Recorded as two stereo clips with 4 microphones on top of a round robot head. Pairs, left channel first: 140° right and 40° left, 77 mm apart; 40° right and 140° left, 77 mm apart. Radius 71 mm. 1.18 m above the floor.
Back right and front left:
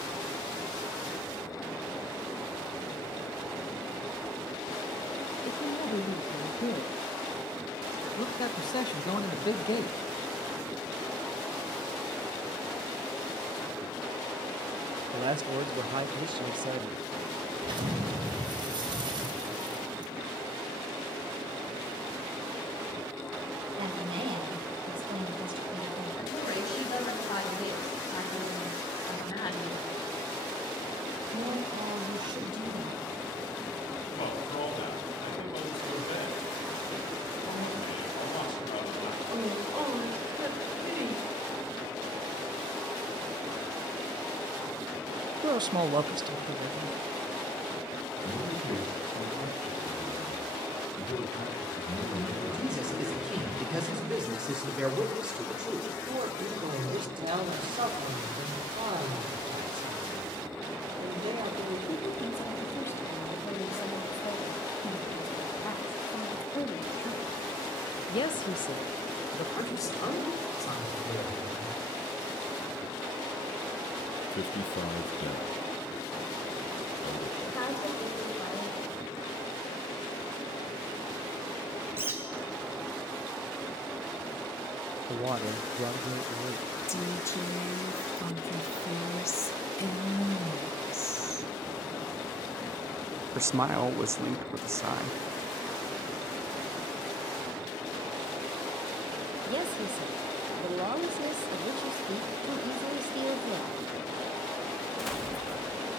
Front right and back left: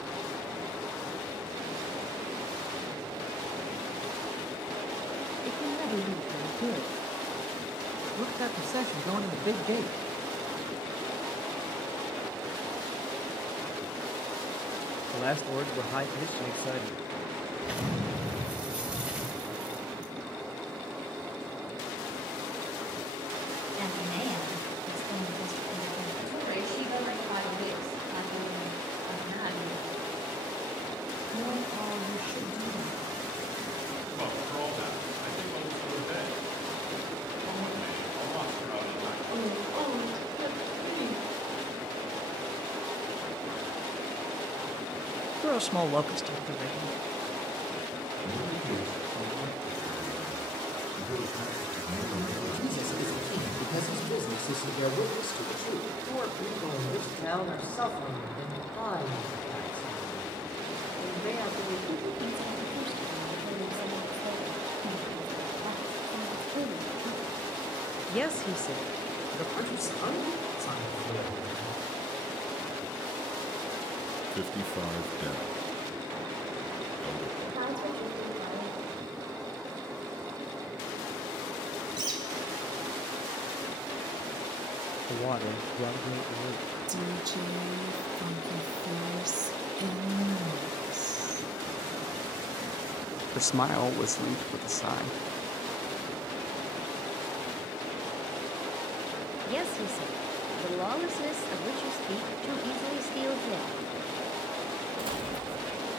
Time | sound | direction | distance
5.5 | a woman speaking | 125° right | 1.3 m
8.2 | a man speaking | 170° right | 1.2 m
15.1 | a man speaking | 30° left | 0.8 m
17.6 | an explosion | 65° left | 7 m
23.8 | a woman speaking | 55° left | 6.5 m
26.2 | a woman speaking | 175° right | 7.5 m
31.3 | a woman speaking | 70° left | 6 m
34.1 | a man speaking | 155° right | 7.5 m
39.3 | a woman speaking | 100° left | 5 m
45.4 | a man speaking | 55° left | 0.6 m
48.2 | a man speaking | 155° right | 10 m
52.5 | a man speaking | 40° right | 4 m
55.9 | a man speaking | 30° left | 4.5 m
61.9 | a woman speaking | 165° left | 2.5 m
68.1 | a woman speaking | 120° right | 0.8 m
69.6 | a man speaking | 90° right | 4.5 m
74.3 | a man speaking | 125° right | 0.6 m
77.4 | a woman speaking | 160° left | 5 m
82.0 | a bird | 105° left | 4 m
85.1 | a man speaking | 10° right | 0.5 m
86.9 | a woman speaking | 165° left | 1.5 m
93.3 | a man speaking | 5° right | 0.5 m
99.5 | a woman speaking | 60° left | 1.2 m
105.0 | an explosion | 135° left | 1.5 m